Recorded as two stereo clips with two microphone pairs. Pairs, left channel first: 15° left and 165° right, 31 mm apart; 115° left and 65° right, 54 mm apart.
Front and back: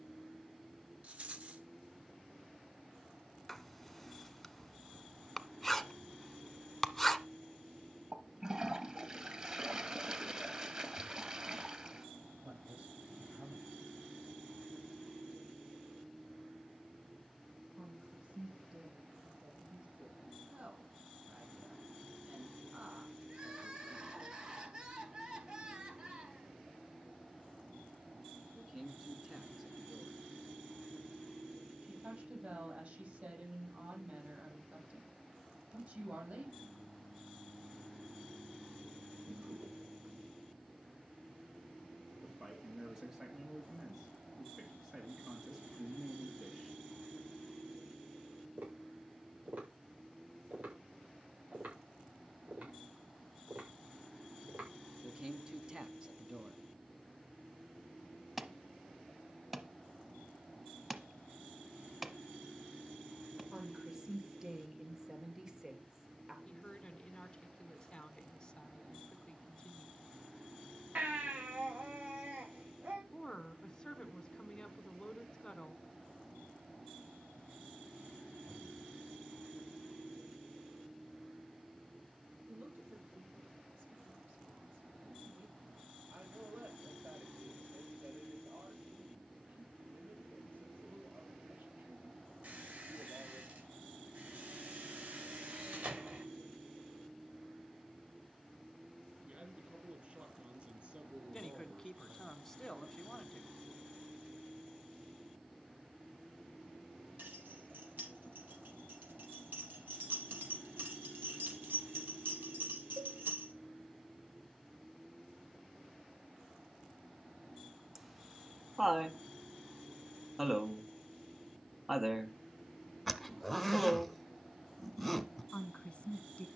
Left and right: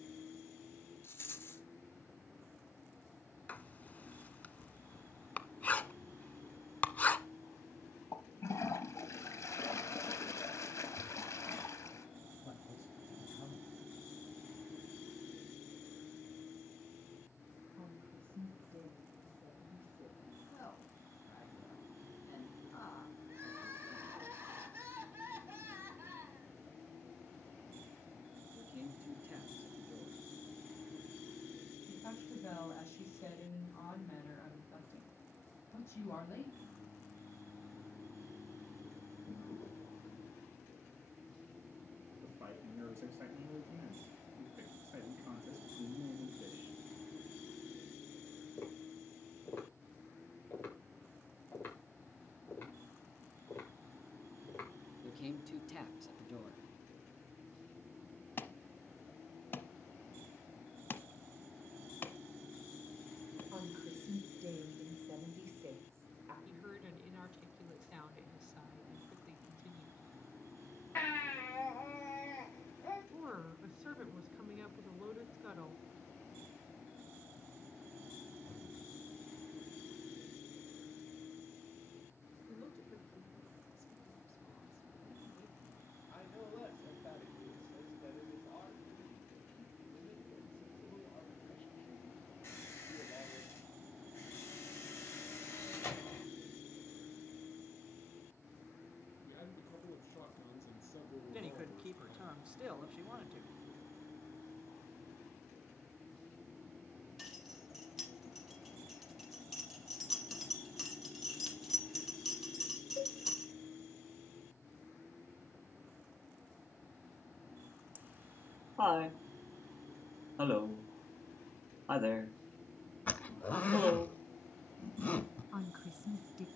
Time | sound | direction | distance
1.0 | a rattle | 155° left | 1.5 m
3.5 | writing | 100° left | 0.8 m
8.1 | a toilet flushing | 135° left | 1.4 m
12.4 | a man speaking | 155° left | 6.5 m
17.8 | a woman speaking | 100° right | 4.5 m
20.5 | a woman speaking | 150° left | 5.5 m
23.3 | crying | 105° right | 2.5 m
28.6 | a man speaking | 100° right | 2.5 m
31.8 | a woman speaking | 160° left | 7.5 m
36.5 | singing | 160° right | 6.5 m
39.3 | a drawer | 165° left | 3.5 m
42.2 | a man speaking | 100° right | 2.5 m
48.6 | tapping | 170° left | 8.5 m
55.0 | a man speaking | 160° right | 1.1 m
58.4 | an alarm | 120° left | 1.4 m
63.5 | a woman speaking | 95° right | 2.5 m
66.5 | a woman speaking | 15° right | 1.1 m
71.0 | a baby crying | 165° left | 8.5 m
73.1 | a woman speaking | 15° right | 1.1 m
78.3 | a whoosh | 175° left | 6 m
82.5 | a woman speaking | straight behind | 6.5 m
86.1 | a man speaking | 175° right | 4 m
92.4 | a squeak | 160° left | 6.5 m
99.2 | a man speaking | 145° left | 4.5 m
101.3 | a man speaking | 40° right | 1.2 m
107.2 | keys jangling | 155° right | 4 m
113.0 | a cowbell | 140° left | 2.5 m
118.0 | laughter | 90° right | 1.3 m
123.1 | a zipper | 105° left | 1.0 m
125.5 | a woman speaking | 15° left | 1.3 m